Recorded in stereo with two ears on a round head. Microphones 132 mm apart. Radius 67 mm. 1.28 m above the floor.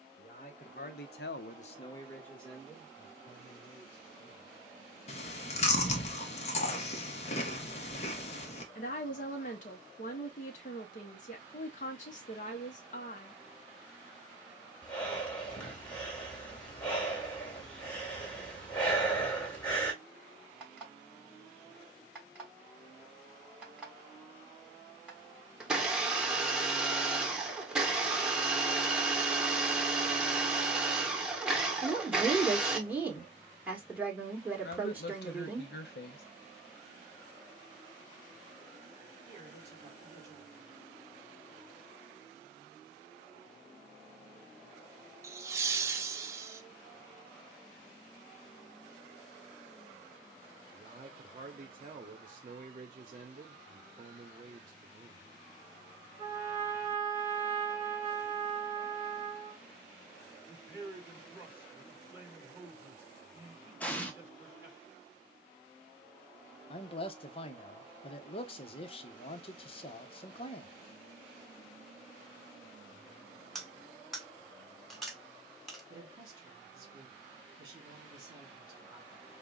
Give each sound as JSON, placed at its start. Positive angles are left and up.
{"t": 0.2, "sound": "a man speaking", "side_deg": 40, "distance_m": 1.5}
{"t": 5.1, "sound": "chewing", "side_deg": 45, "distance_m": 0.8}
{"t": 8.8, "sound": "a woman speaking", "side_deg": 50, "distance_m": 0.7}
{"t": 14.8, "sound": "breathing", "side_deg": 10, "distance_m": 1.5}
{"t": 20.6, "sound": "an alarm clock", "side_deg": -10, "distance_m": 3.0}
{"t": 25.6, "sound": "a blender", "side_deg": -5, "distance_m": 0.9}
{"t": 31.8, "sound": "a woman speaking", "side_deg": -15, "distance_m": 1.8}
{"t": 34.6, "sound": "a woman speaking", "side_deg": 85, "distance_m": 0.9}
{"t": 39.3, "sound": "a man speaking", "side_deg": -25, "distance_m": 3.0}
{"t": 45.2, "sound": "laughter", "side_deg": -20, "distance_m": 0.6}
{"t": 50.7, "sound": "a man speaking", "side_deg": -40, "distance_m": 0.7}
{"t": 56.2, "sound": "a trumpet", "side_deg": -15, "distance_m": 2.5}
{"t": 60.5, "sound": "a man speaking", "side_deg": -15, "distance_m": 2.0}
{"t": 63.8, "sound": "an explosion", "side_deg": 10, "distance_m": 0.8}
{"t": 66.7, "sound": "a man speaking", "side_deg": 40, "distance_m": 0.6}
{"t": 73.5, "sound": "cutlery clinking", "side_deg": 0, "distance_m": 1.3}
{"t": 75.9, "sound": "a man speaking", "side_deg": -30, "distance_m": 3.0}